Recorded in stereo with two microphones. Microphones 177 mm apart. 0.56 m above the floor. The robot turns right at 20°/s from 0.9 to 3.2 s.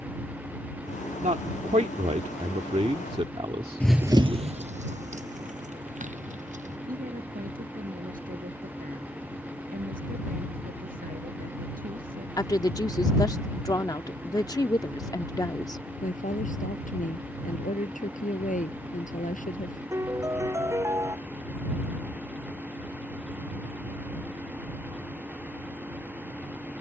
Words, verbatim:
Not quite right, I'm afraid, said Alice timidly. Peter pointed the nose towards the pan, and Mister Bennett had decided the two set. After the juices thus drawn out, the tree withers and dies. My father stopped me and ordered Turkey away until I should have.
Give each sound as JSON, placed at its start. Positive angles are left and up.
{"t": 1.2, "sound": "a man speaking", "side_deg": -45}
{"t": 3.8, "sound": "running footsteps", "side_deg": 10}
{"t": 6.9, "sound": "a woman speaking", "side_deg": -50}
{"t": 12.4, "sound": "a woman speaking", "side_deg": 20}
{"t": 16.0, "sound": "a woman speaking", "side_deg": 45}
{"t": 19.9, "sound": "a piano", "side_deg": -15}